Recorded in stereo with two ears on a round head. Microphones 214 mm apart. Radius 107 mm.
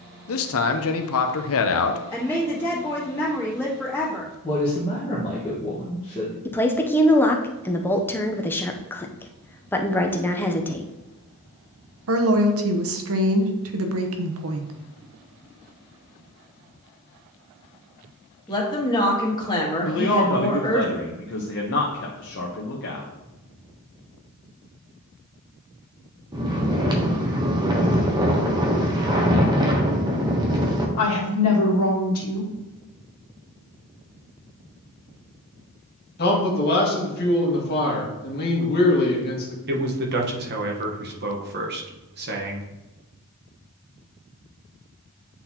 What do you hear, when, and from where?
0.3 s a man speaking: 65° left (ahead or behind), 0.7 m
2.1 s a woman speaking: 10° left (ahead or behind), 1.5 m
4.4 s a man speaking: 20° left (ahead or behind), 1.2 m
6.5 s a woman speaking: 10° left (ahead or behind), 0.6 m
12.1 s a woman speaking: 60° right (ahead or behind), 0.9 m
18.5 s a woman speaking: 20° left (ahead or behind), 1.5 m
19.9 s a man speaking: 50° left (ahead or behind), 0.9 m
26.3 s snoring: 20° right (ahead or behind), 0.9 m
31.0 s a woman speaking: 80° left, 1.8 m
36.2 s a man speaking: 45° left (ahead or behind), 1.7 m
39.7 s a man speaking: 45° right (ahead or behind), 1.1 m